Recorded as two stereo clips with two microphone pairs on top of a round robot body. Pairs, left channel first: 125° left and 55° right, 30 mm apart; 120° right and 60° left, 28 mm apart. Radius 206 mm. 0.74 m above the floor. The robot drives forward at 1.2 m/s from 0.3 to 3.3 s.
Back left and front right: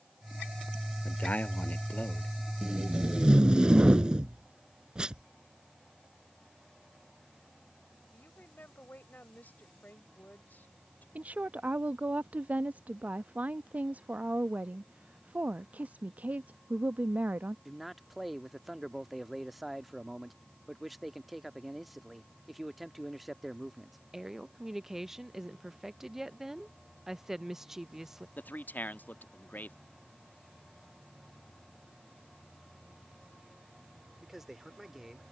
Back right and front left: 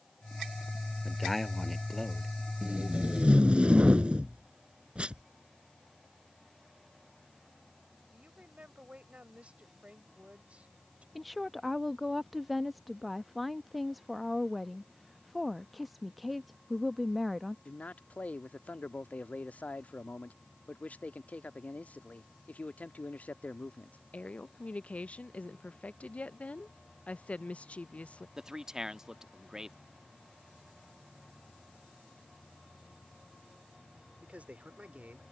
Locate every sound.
1.1 s a man speaking: 160° left
2.6 s tape being pulled: 5° left; by 5.2 s 10° left
8.1 s a woman speaking: 110° left
11.2 s a woman speaking: 25° right
17.6 s a man speaking: 140° right
24.1 s a woman speaking: 130° right
28.4 s a man speaking: 135° left
34.2 s a man speaking: 25° left